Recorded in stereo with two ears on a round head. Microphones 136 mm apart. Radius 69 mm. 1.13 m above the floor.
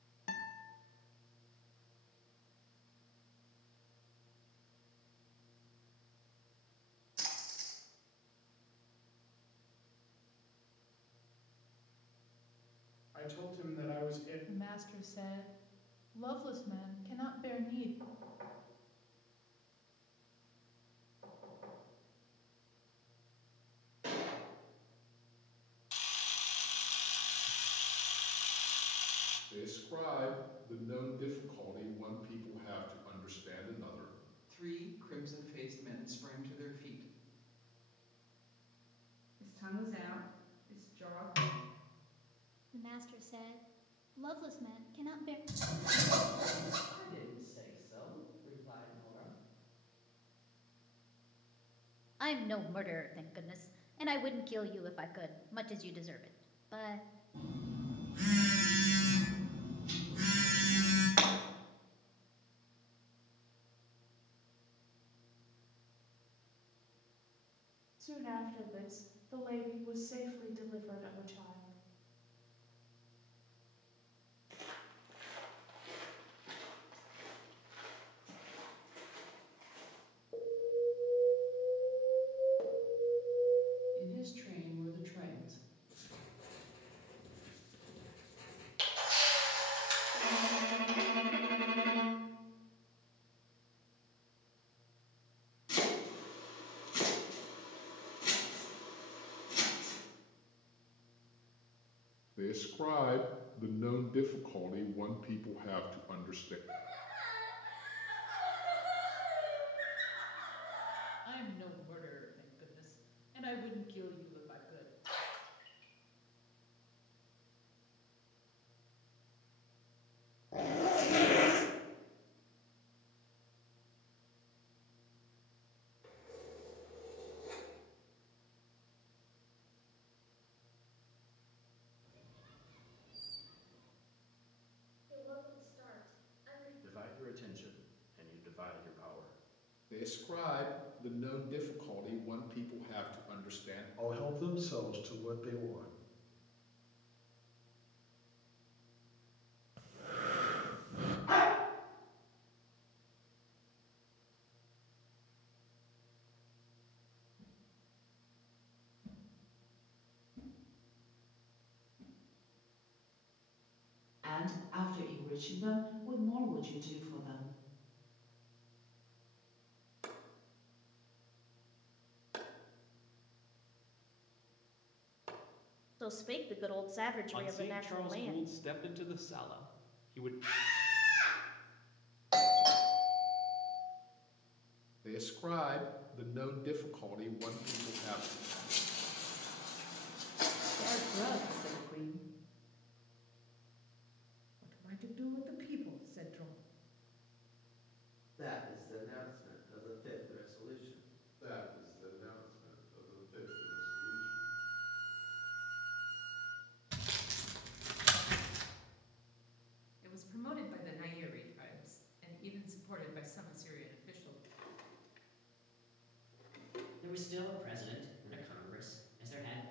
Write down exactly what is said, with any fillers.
I told him that I was it. The master said, "Loveless men cannot bear need." Describe the known difficulty one people have to understand another. Three crimson-faced men sprang to their feet. His tongue was out, his jaw... The master said, "Loveless men cannot bear..." "I didn't say so," replied Nora. "I'm no murderer, thank goodness, and I wouldn't kill you if I could, much as you deserve it. But..." Soon after this, the lady was safely delivered of a child. In his train were the trains. Describe the known difficulty one people have to understand. I'm no murderer, thank goodness, and I wouldn't kill you if I could. Hey, welcome to Start. I'm re- Divide your attention, and you divide your power. Describe the known difficulty one people have to understand. All help themselves to what they want. And after enriching them, what more would you do for them? So spake the good old savagery of the natural Charles land. Gould stepped into the sala, he would... Describe the known difficulty one people have. They are drugged, said the Queen. What am I to do with the people, said Drum. That is the announcement of the fifth resolution. That is the announcement of the fifth resolution. It was promoted by the Nairi tribes, and even supported by some Assyrian officials. There was still a president and a Congress, as there had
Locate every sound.
0.3 s a guitar: 55° left (ahead or behind), 0.7 m
7.2 s a splash: 60° right (ahead or behind), 2 m
13.1 s a man speaking: 20° left (ahead or behind), 3 m
14.5 s a woman speaking: 25° left (ahead or behind), 1.1 m
18.0 s knocking: 75° right (ahead or behind), 3.5 m
24.0 s a gunshot: 45° right (ahead or behind), 2 m
25.9 s a camera shutter: 45° left (ahead or behind), 0.7 m
29.5 s a man speaking: 25° right (ahead or behind), 3.5 m
34.5 s a woman speaking: 15° right (ahead or behind), 3 m
39.4 s a woman speaking: 75° right (ahead or behind), 1.6 m
41.4 s a snare drum: 85° left, 1.3 m
42.7 s a woman speaking: 35° right (ahead or behind), 0.6 m
45.5 s a zipper: 80° right, 2.5 m
46.9 s a woman speaking: 35° left (ahead or behind), 4 m
52.2 s a woman speaking: 5° left (ahead or behind), 0.5 m
57.3 s a phone buzzing: 55° right (ahead or behind), 2.5 m
61.2 s breaking glass: 60° right (ahead or behind), 1.4 m
68.0 s a woman speaking: 20° right (ahead or behind), 2.0 m
74.5 s footsteps: 25° right (ahead or behind), 1.3 m; by 80.0 s 35° right (ahead or behind), 4 m
80.3 s an alarm: centre (ahead or behind), 2 m
84.0 s a woman speaking: 30° right (ahead or behind), 4 m
85.9 s writing: 35° left (ahead or behind), 2 m
88.8 s a camera shutter: 30° right (ahead or behind), 3.5 m
90.1 s a violin: 65° right (ahead or behind), 1.3 m
95.7 s chopping: 30° left (ahead or behind), 2.5 m
102.4 s a man speaking: 55° left (ahead or behind), 0.6 m
106.7 s laughter: 55° right (ahead or behind), 3.5 m
111.2 s a woman speaking: 45° left (ahead or behind), 1.6 m
115.0 s a splash: 30° left (ahead or behind), 3 m
120.5 s a zipper: 50° left (ahead or behind), 0.9 m
126.0 s keys jangling: 5° left (ahead or behind), 2 m
132.0 s a squeak: 30° right (ahead or behind), 0.9 m
135.1 s a woman speaking: 85° right, 4 m
136.8 s a man speaking: 20° right (ahead or behind), 1.6 m
139.9 s a man speaking: 45° left (ahead or behind), 1.7 m
144.0 s a man speaking: 5° left (ahead or behind), 1.9 m
149.8 s breathing: 45° right (ahead or behind), 0.7 m
151.3 s a dog barking: 20° left (ahead or behind), 4 m
157.4 s a whoosh: 60° right (ahead or behind), 2.5 m
164.2 s a woman speaking: 25° right (ahead or behind), 4 m
170.0 s chopping: 45° right (ahead or behind), 1.3 m
176.0 s a woman speaking: centre (ahead or behind), 0.8 m
177.3 s a man speaking: 45° left (ahead or behind), 0.9 m
180.4 s a scream: 30° left (ahead or behind), 2.5 m
182.3 s a doorbell: 25° right (ahead or behind), 0.7 m
185.0 s a man speaking: 5° right (ahead or behind), 1.0 m
187.4 s footsteps: 35° left (ahead or behind), 1.3 m; by 191.8 s 70° left (ahead or behind), 3.5 m
190.8 s a woman speaking: 15° left (ahead or behind), 1.4 m
194.6 s a woman speaking: 70° right (ahead or behind), 1.2 m
198.4 s a man speaking: 10° left (ahead or behind), 4 m
201.4 s a man speaking: 20° left (ahead or behind), 4.5 m
203.5 s a violin: 60° right (ahead or behind), 0.9 m
206.9 s sawing: 85° right, 0.8 m
210.0 s a woman speaking: 60° left (ahead or behind), 1.4 m
214.4 s a drawer: 65° left (ahead or behind), 1.6 m
217.0 s a man speaking: 80° right, 3 m